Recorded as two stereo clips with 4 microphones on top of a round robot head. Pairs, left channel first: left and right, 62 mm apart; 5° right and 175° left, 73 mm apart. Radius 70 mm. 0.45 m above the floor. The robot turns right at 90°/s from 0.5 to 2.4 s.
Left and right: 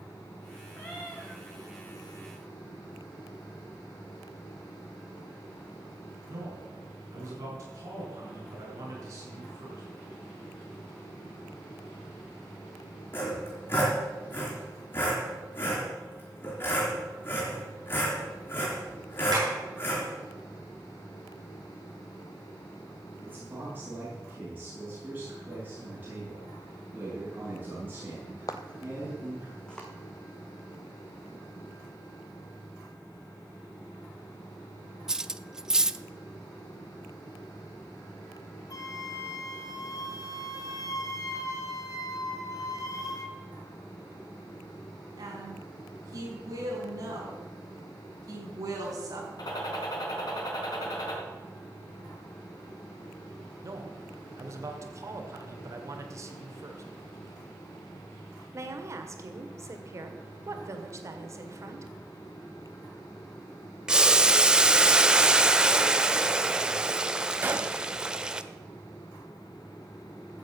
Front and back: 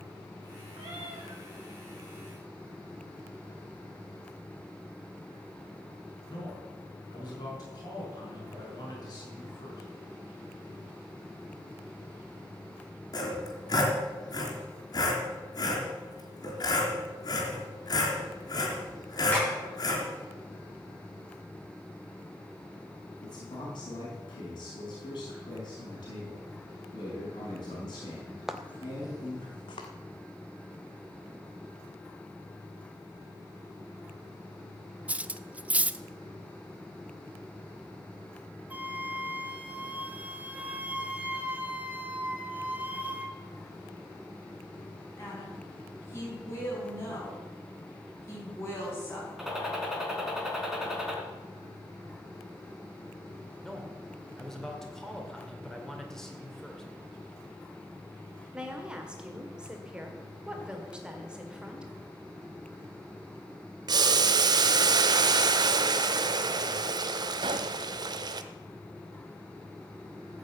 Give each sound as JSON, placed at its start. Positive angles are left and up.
{"t": 0.7, "sound": "a cat meowing", "azimuth_deg": 155, "distance_m": 4.5}
{"t": 6.3, "sound": "a man speaking", "azimuth_deg": -45, "distance_m": 6.5}
{"t": 13.1, "sound": "sawing", "azimuth_deg": 30, "distance_m": 4.0}
{"t": 19.3, "sound": "tapping", "azimuth_deg": -75, "distance_m": 8.5}
{"t": 23.2, "sound": "a man speaking", "azimuth_deg": -25, "distance_m": 5.5}
{"t": 28.5, "sound": "footsteps", "azimuth_deg": 90, "distance_m": 0.6}
{"t": 35.1, "sound": "cutlery clinking", "azimuth_deg": -150, "distance_m": 0.6}
{"t": 38.7, "sound": "a flute", "azimuth_deg": 110, "distance_m": 1.8}
{"t": 45.2, "sound": "a woman speaking", "azimuth_deg": -65, "distance_m": 5.0}
{"t": 49.4, "sound": "a gunshot", "azimuth_deg": 90, "distance_m": 4.0}
{"t": 53.6, "sound": "a man speaking", "azimuth_deg": -90, "distance_m": 2.0}
{"t": 58.5, "sound": "a woman speaking", "azimuth_deg": -110, "distance_m": 1.9}
{"t": 63.9, "sound": "boiling", "azimuth_deg": -165, "distance_m": 0.9}
{"t": 67.4, "sound": "a gunshot", "azimuth_deg": -150, "distance_m": 0.6}